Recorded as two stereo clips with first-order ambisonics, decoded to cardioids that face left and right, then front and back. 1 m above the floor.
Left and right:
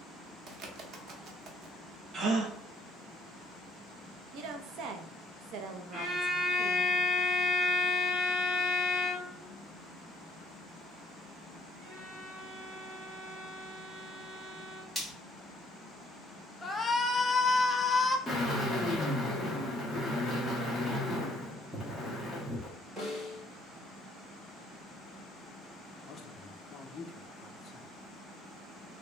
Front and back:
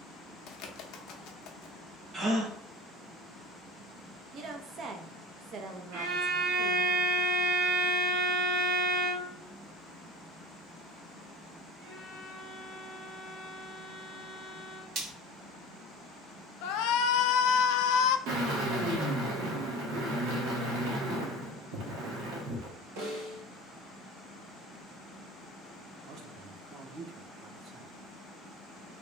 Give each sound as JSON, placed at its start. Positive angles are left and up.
{"t": 0.5, "sound": "a bird", "azimuth_deg": -40, "distance_m": 0.7}
{"t": 2.1, "sound": "a gasp", "azimuth_deg": -125, "distance_m": 0.7}
{"t": 4.3, "sound": "a woman speaking", "azimuth_deg": -125, "distance_m": 0.6}
{"t": 5.9, "sound": "a violin", "azimuth_deg": -175, "distance_m": 0.9}
{"t": 11.8, "sound": "a violin", "azimuth_deg": -130, "distance_m": 1.3}
{"t": 14.9, "sound": "frying", "azimuth_deg": -165, "distance_m": 0.8}
{"t": 16.6, "sound": "a shout", "azimuth_deg": 10, "distance_m": 0.6}
{"t": 18.3, "sound": "a drill", "azimuth_deg": 180, "distance_m": 1.2}
{"t": 23.0, "sound": "a snare drum", "azimuth_deg": -170, "distance_m": 1.9}
{"t": 26.1, "sound": "a man speaking", "azimuth_deg": 145, "distance_m": 0.6}